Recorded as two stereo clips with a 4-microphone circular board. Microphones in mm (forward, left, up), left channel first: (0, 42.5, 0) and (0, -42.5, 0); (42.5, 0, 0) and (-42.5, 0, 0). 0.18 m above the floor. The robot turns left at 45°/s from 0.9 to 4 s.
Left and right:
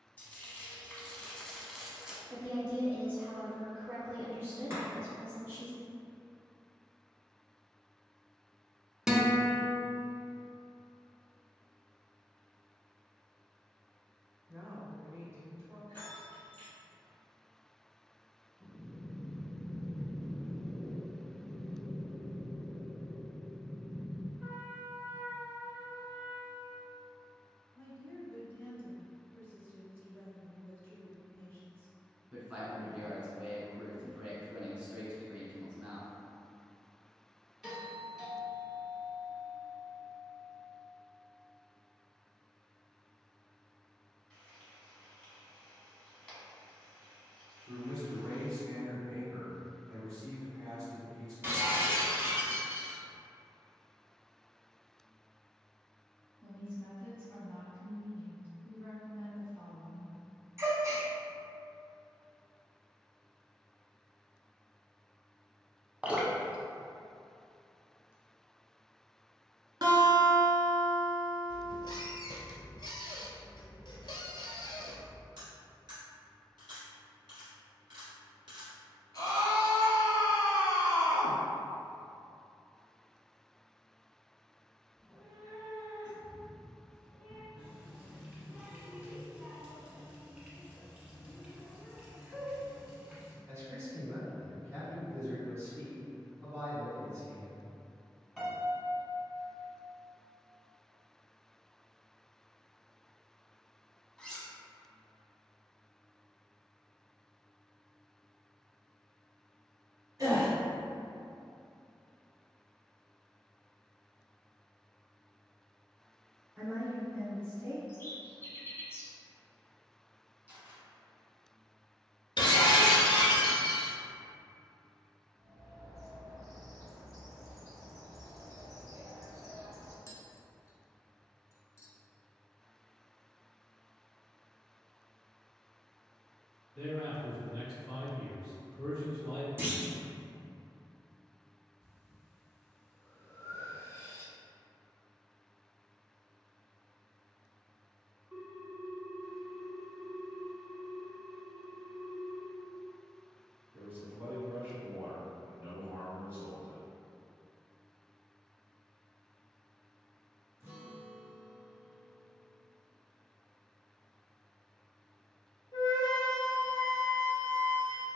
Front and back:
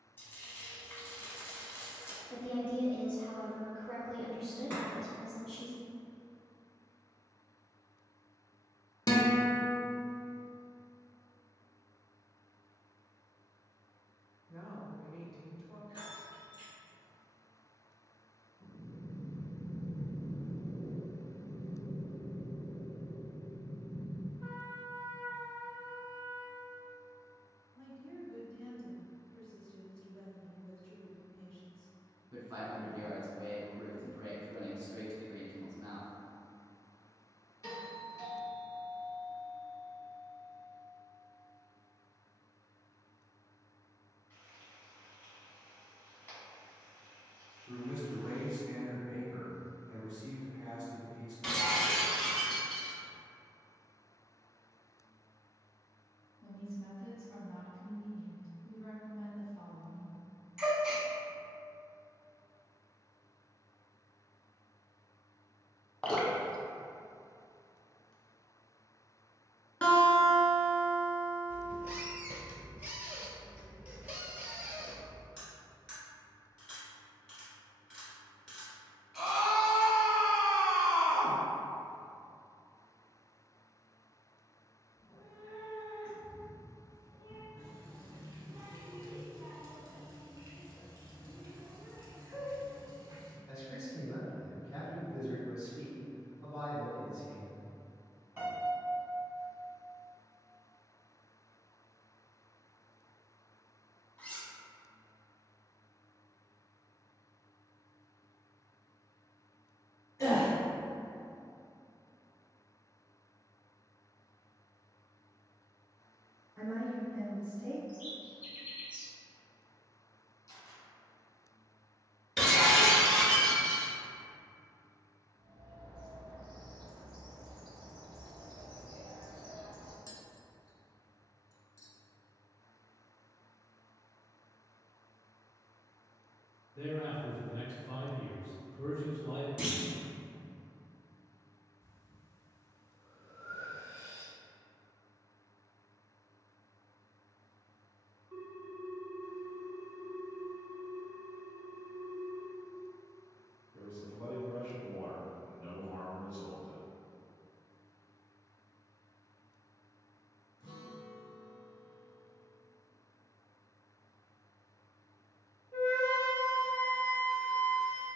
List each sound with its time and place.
0.2 s frying: 35° left, 0.8 m; by 2.2 s 25° right, 0.8 m
2.3 s a woman speaking: 10° right, 1.2 m; by 5.7 s 90° right, 1.2 m
4.7 s chopping: 60° right, 1.9 m
9.1 s a guitar: 10° right, 0.5 m
14.5 s a woman speaking: 90° right, 1.1 m
15.9 s a bell: 20° left, 1.0 m
18.6 s breathing: 15° left, 0.9 m
24.4 s a trumpet: 15° right, 1.5 m
27.8 s a woman speaking: 55° left, 1.0 m
32.3 s a man speaking: 155° right, 1.3 m
37.6 s a doorbell: 5° right, 1.8 m
44.3 s frying: 25° left, 1.1 m
47.6 s a man speaking: 95° right, 1.5 m
51.4 s breaking glass: 75° right, 0.6 m
56.4 s a woman speaking: 30° left, 1.8 m
60.6 s a gasp: 105° right, 0.6 m
66.0 s dripping: 50° right, 0.5 m
69.8 s a guitar: 75° right, 0.8 m
71.5 s a squeak: 105° left, 0.6 m
75.4 s cutlery clinking: 80° right, 1.8 m
79.1 s a scream: 90° left, 1.7 m
85.0 s a cat meowing: 25° left, 1.4 m
87.6 s a running tap: 160° right, 1.1 m
93.5 s a man speaking: 40° right, 1.6 m
98.4 s a piano: straight behind, 1.2 m
104.2 s cutlery clinking: 30° left, 0.6 m
110.2 s a gasp: 50° right, 1.5 m
116.6 s a woman speaking: 115° right, 1.1 m
117.9 s a bird: 120° left, 0.6 m
120.5 s a camera shutter: 30° right, 1.2 m
122.4 s breaking glass: 85° left, 0.7 m
125.4 s a bird: 145° right, 0.8 m
130.1 s tapping: 40° left, 0.5 m
136.8 s a man speaking: straight ahead, 1.9 m
139.6 s a clunk: 115° right, 0.6 m
141.8 s breathing: 45° left, 0.6 m
148.3 s a ringtone: 155° right, 0.5 m
153.7 s a man speaking: 45° right, 1.7 m
160.6 s a guitar: 25° right, 1.5 m
165.7 s a flute: 60° left, 0.7 m